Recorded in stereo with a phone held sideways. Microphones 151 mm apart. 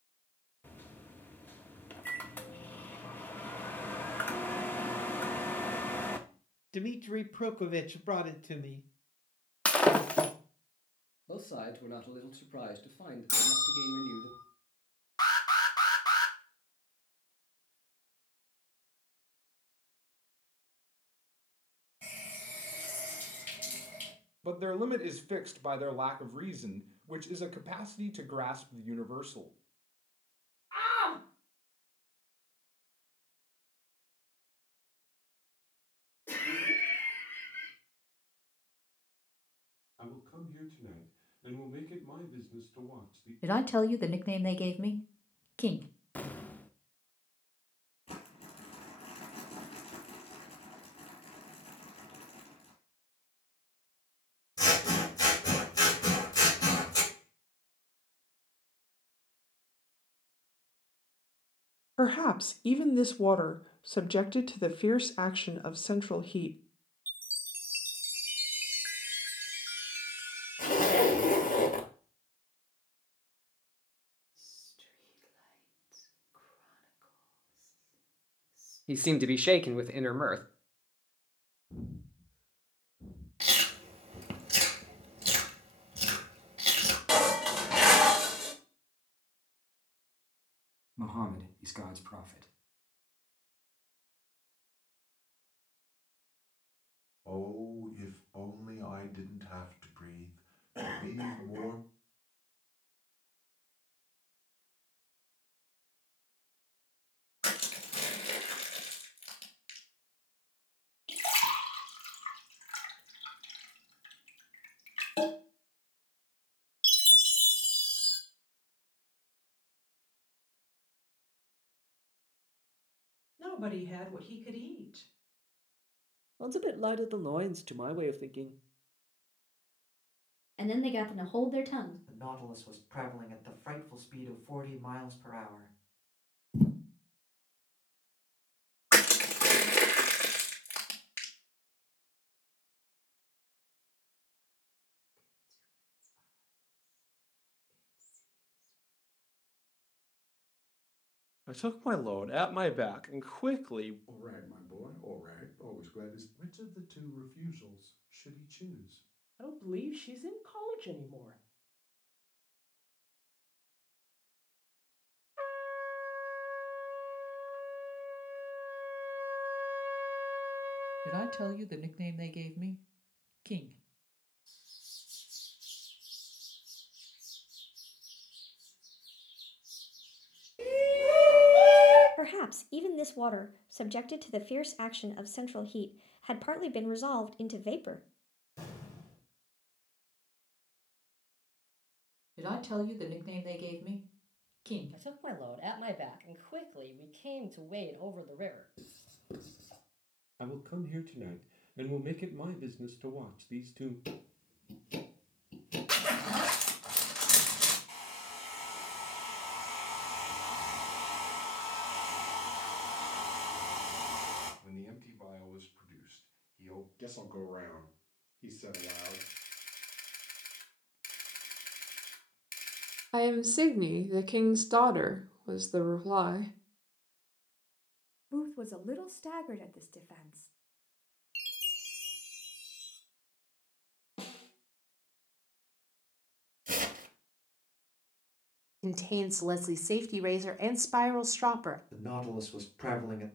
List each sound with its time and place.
0.6 s a microwave: 10° left (ahead or behind), 0.9 m
6.7 s a man speaking: 60° left (ahead or behind), 0.8 m
9.7 s breaking glass: 10° left (ahead or behind), 0.8 m
11.3 s a man speaking: 65° left (ahead or behind), 1.3 m
13.3 s a bell: 15° left (ahead or behind), 1.7 m
15.2 s an alarm: 25° left (ahead or behind), 1.2 m
22.0 s a running tap: 10° left (ahead or behind), 4 m
24.4 s a man speaking: 45° right (ahead or behind), 1.0 m
30.7 s a shout: 25° left (ahead or behind), 4 m
36.3 s laughter: 15° left (ahead or behind), 1.8 m
40.0 s a man speaking: 35° left (ahead or behind), 3 m
43.4 s a woman speaking: 15° left (ahead or behind), 0.9 m
46.1 s an explosion: 10° left (ahead or behind), 0.5 m
48.1 s crumpling: 40° left (ahead or behind), 3 m
54.6 s scissors: 25° left (ahead or behind), 3.5 m
62.0 s a woman speaking: 35° left (ahead or behind), 0.6 m
67.1 s a chime: 15° right (ahead or behind), 0.7 m
70.6 s a zipper: 60° left (ahead or behind), 1.3 m
74.3 s whispering: centre (ahead or behind), 3 m
78.9 s a man speaking: 10° right (ahead or behind), 0.6 m
81.7 s breathing: 25° left (ahead or behind), 3 m
83.4 s chewing: 40° right (ahead or behind), 1.0 m
87.1 s dishes clattering: 5° right (ahead or behind), 1.1 m
91.0 s a man speaking: 10° right (ahead or behind), 1.5 m
97.2 s a man speaking: 20° left (ahead or behind), 4 m
100.8 s a cough: 15° right (ahead or behind), 2 m
107.4 s crushing: 40° left (ahead or behind), 3 m
111.1 s a splash: 40° left (ahead or behind), 1.9 m
116.8 s a chime: 10° left (ahead or behind), 2 m
123.4 s a woman speaking: 10° left (ahead or behind), 5 m
126.4 s a man speaking: 45° right (ahead or behind), 0.5 m
130.6 s a woman speaking: 45° left (ahead or behind), 1.6 m
132.1 s a man speaking: 15° left (ahead or behind), 3.5 m
136.5 s a thud: 50° right (ahead or behind), 0.9 m
138.9 s crushing: 15° left (ahead or behind), 1.9 m
145.2 s whispering: 25° left (ahead or behind), 3.5 m
151.5 s a man speaking: 5° left (ahead or behind), 0.6 m
154.1 s a man speaking: 20° left (ahead or behind), 2 m
156.3 s a man speaking: 20° left (ahead or behind), 3 m
159.4 s a woman speaking: 5° right (ahead or behind), 1.4 m
165.4 s a trumpet: 15° right (ahead or behind), 0.6 m
171.1 s a woman speaking: 75° right (ahead or behind), 0.7 m
174.5 s a bird: 25° left (ahead or behind), 4.5 m
180.6 s a shout: 5° left (ahead or behind), 4.5 m
182.2 s a woman speaking: 40° left (ahead or behind), 0.5 m
188.6 s an explosion: 20° left (ahead or behind), 4 m
192.4 s a woman speaking: 25° right (ahead or behind), 2 m
194.9 s a man speaking: 55° right (ahead or behind), 0.8 m
198.8 s writing: 60° left (ahead or behind), 1.5 m
200.4 s a man speaking: 60° right (ahead or behind), 0.7 m
204.1 s ticking: 60° left (ahead or behind), 1.6 m
205.9 s a zipper: 5° left (ahead or behind), 1.7 m
207.9 s a hair dryer: 45° left (ahead or behind), 2.5 m
214.6 s a man speaking: 15° left (ahead or behind), 3.5 m
217.0 s a man speaking: 60° left (ahead or behind), 1.4 m
218.7 s a camera shutter: 70° left (ahead or behind), 1.1 m
223.1 s a woman speaking: 30° right (ahead or behind), 0.6 m
228.3 s a woman speaking: 10° left (ahead or behind), 0.9 m
231.3 s a chime: 45° right (ahead or behind), 1.1 m
234.2 s a snare drum: 40° left (ahead or behind), 1.1 m
236.7 s tearing paper: 60° right (ahead or behind), 0.7 m
238.8 s a woman speaking: 20° right (ahead or behind), 0.6 m
241.9 s a man speaking: centre (ahead or behind), 3 m